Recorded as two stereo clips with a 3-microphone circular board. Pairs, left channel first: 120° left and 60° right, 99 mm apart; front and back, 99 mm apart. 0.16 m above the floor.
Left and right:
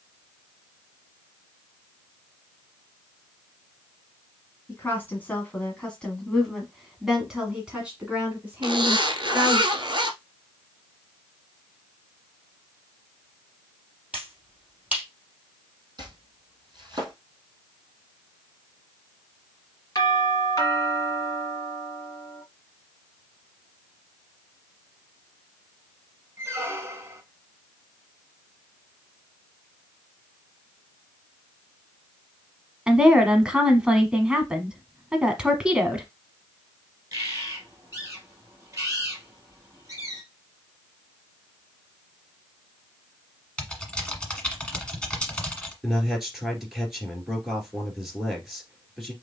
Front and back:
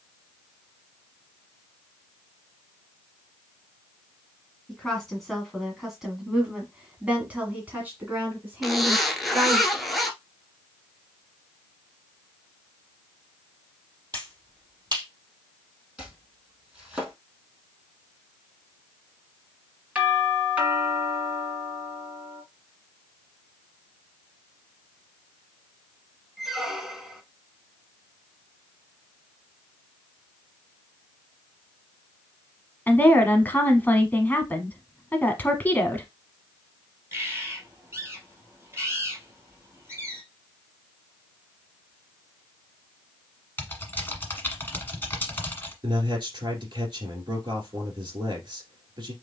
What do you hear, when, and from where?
4.7 s a woman speaking: 75° left, 1.7 m; by 9.6 s 120° right, 2.5 m
8.6 s a zipper: 90° right, 0.9 m
14.1 s a finger snap: 135° right, 3 m
16.0 s chopping: 105° right, 3 m
19.9 s a doorbell: 110° left, 1.7 m
26.4 s a squeak: 95° right, 0.7 m
32.9 s a woman speaking: straight ahead, 1.1 m
37.1 s a bird: 115° right, 2.5 m
43.6 s typing on a keyboard: 50° left, 1.4 m
45.8 s a man speaking: 145° right, 2.5 m